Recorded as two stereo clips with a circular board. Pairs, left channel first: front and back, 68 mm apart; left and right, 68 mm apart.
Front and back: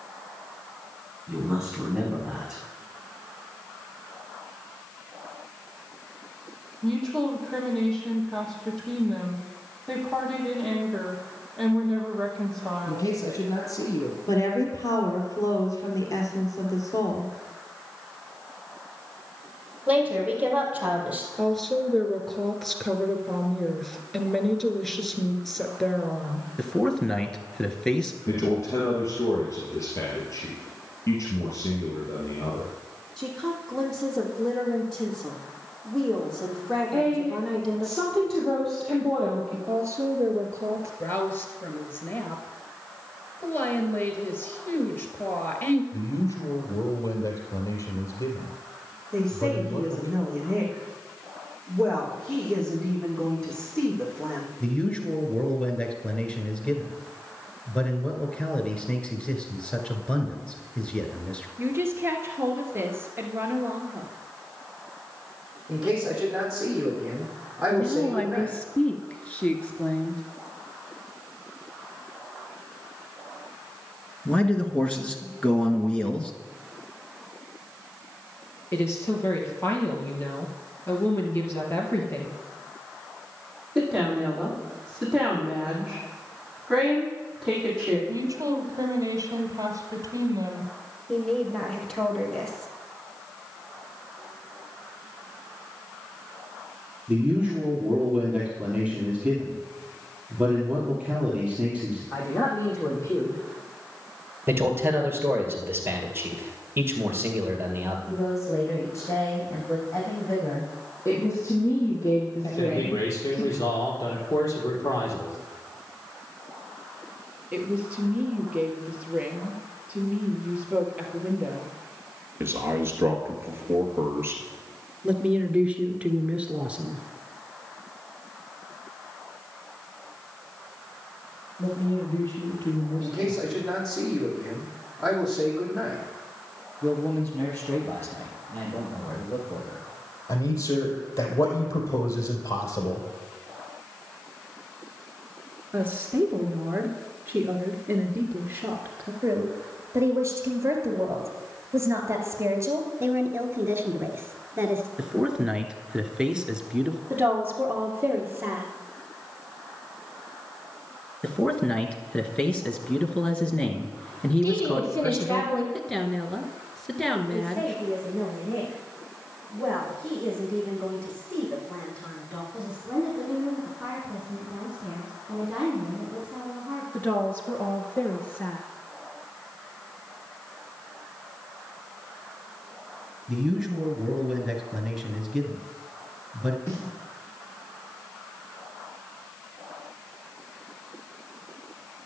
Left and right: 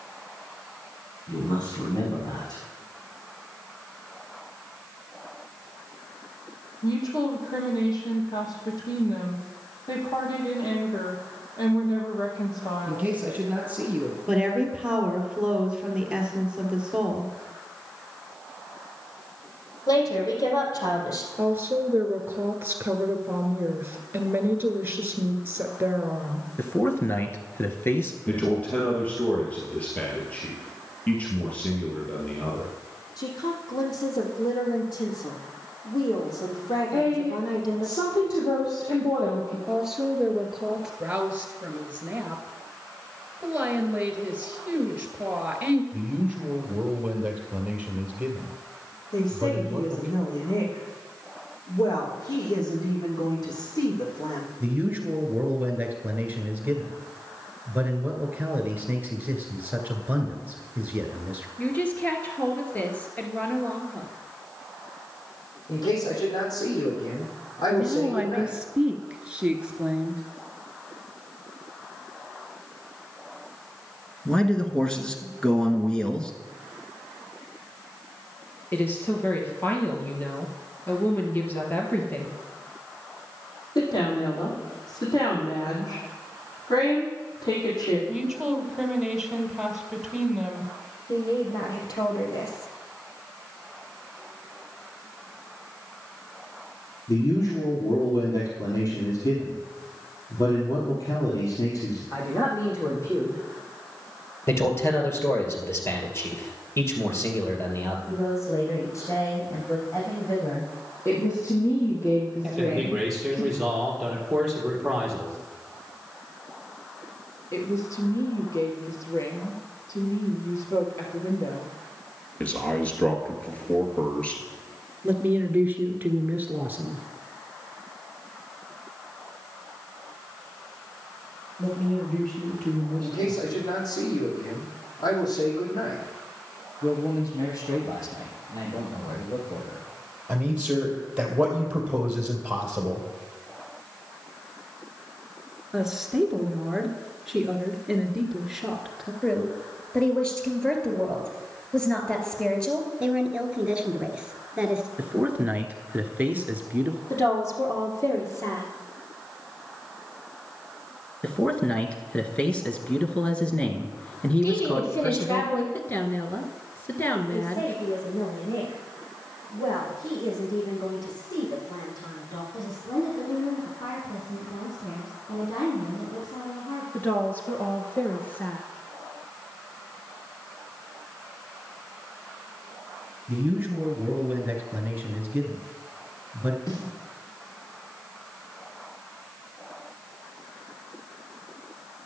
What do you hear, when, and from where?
1.3 s a man speaking: 95° left, 6.5 m
6.8 s a woman speaking: 85° left, 3.5 m
12.9 s a man speaking: 25° right, 3 m
14.3 s a woman speaking: 15° right, 2 m
19.9 s a woman speaking: 110° left, 3.5 m
21.4 s a woman speaking: 80° right, 1.3 m
26.6 s a man speaking: 70° left, 1.3 m
28.3 s a man speaking: 25° left, 2.5 m
33.2 s a woman speaking: 85° left, 4 m
36.9 s a woman speaking: 85° left, 3 m
39.7 s a woman speaking: 170° right, 1.5 m
41.0 s a woman speaking: 35° right, 2 m
45.9 s a man speaking: 20° right, 2.5 m
49.1 s a woman speaking: 80° left, 4.5 m
54.6 s a man speaking: 55° right, 1.7 m
61.6 s a woman speaking: 150° left, 2 m
65.7 s a man speaking: 95° left, 4 m
67.7 s a woman speaking: 35° right, 1.2 m
74.2 s a man speaking: 30° left, 1.2 m
78.7 s a woman speaking: 40° left, 2.5 m
83.8 s a woman speaking: 85° left, 5 m
88.1 s a woman speaking: 170° right, 2 m
91.1 s a woman speaking: 80° left, 3 m
97.1 s a man speaking: 110° left, 2.5 m
102.1 s a man speaking: 45° left, 5 m
104.5 s a man speaking: 130° left, 2.5 m
108.1 s a woman speaking: 45° left, 6 m
111.0 s a woman speaking: 45° left, 3.5 m
112.4 s a man speaking: 5° right, 3 m
117.5 s a woman speaking: 110° left, 2.5 m
122.4 s a man speaking: 150° left, 1.7 m
125.0 s a man speaking: 125° right, 1.2 m
131.6 s a man speaking: 5° left, 2.5 m
133.0 s a man speaking: 90° left, 4.5 m
136.8 s a man speaking: 65° left, 4 m
140.3 s a man speaking: 15° right, 3 m
145.7 s a woman speaking: 170° right, 1.6 m
149.2 s a woman speaking: 165° left, 2.5 m
153.0 s a woman speaking: 155° right, 1.4 m
155.0 s a man speaking: 115° right, 1.2 m
157.1 s a woman speaking: 120° left, 2.5 m
161.2 s a man speaking: 40° left, 1.3 m
164.4 s a woman speaking: 45° left, 3 m
165.7 s a woman speaking: 80° left, 1.4 m
167.3 s a woman speaking: 75° left, 5 m
172.5 s a woman speaking: 105° left, 4.5 m
176.9 s a woman speaking: 45° left, 1.6 m
183.3 s a man speaking: 105° right, 1.8 m
186.7 s a snare drum: 55° left, 6 m